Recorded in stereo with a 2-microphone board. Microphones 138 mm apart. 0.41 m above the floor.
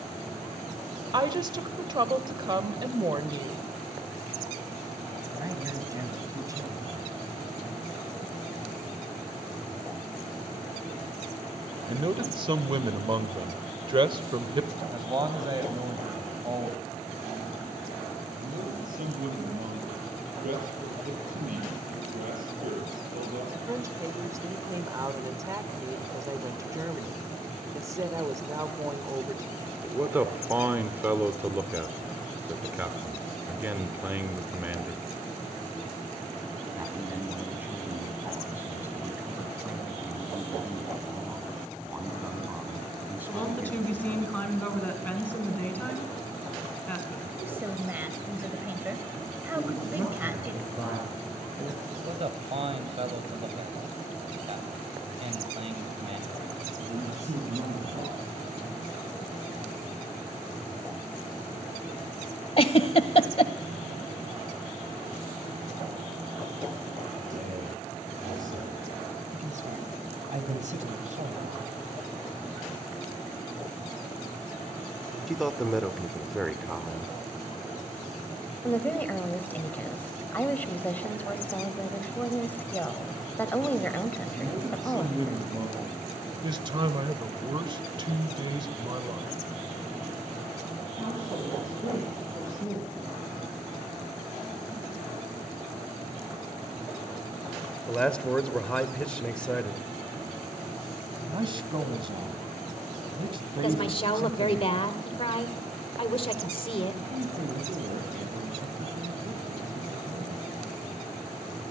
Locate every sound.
1.1 s a woman speaking: 35° right (ahead or behind), 1.7 m
5.3 s a man speaking: 25° right (ahead or behind), 2.5 m
11.9 s a man speaking: 35° right (ahead or behind), 1.2 m
14.9 s a man speaking: 35° right (ahead or behind), 2 m
18.4 s a man speaking: 80° right, 9 m
23.6 s a woman speaking: 25° right (ahead or behind), 1.4 m
29.8 s a man speaking: 15° right (ahead or behind), 1.1 m
36.8 s a man speaking: 15° right (ahead or behind), 3.5 m
43.3 s a woman speaking: 10° left (ahead or behind), 4.5 m
47.4 s a woman speaking: 15° right (ahead or behind), 2 m
49.5 s a man speaking: 15° right (ahead or behind), 5 m
51.9 s a man speaking: 45° right (ahead or behind), 1.9 m
56.8 s a man speaking: 50° right (ahead or behind), 5 m
62.6 s a giggle: 45° left (ahead or behind), 1.0 m
67.3 s a man speaking: 70° right (ahead or behind), 9.5 m
69.3 s a man speaking: 60° right (ahead or behind), 3 m
75.3 s a man speaking: centre (ahead or behind), 1.2 m
78.6 s a woman speaking: 15° left (ahead or behind), 1.9 m
84.3 s a man speaking: 25° right (ahead or behind), 8 m
86.3 s a man speaking: 35° right (ahead or behind), 1.5 m
91.0 s a woman speaking: 25° right (ahead or behind), 9.5 m
97.9 s a man speaking: 5° left (ahead or behind), 1.3 m
101.3 s a man speaking: 40° right (ahead or behind), 2.5 m
103.6 s a woman speaking: 40° left (ahead or behind), 1.8 m
106.9 s a man speaking: 65° right (ahead or behind), 4.5 m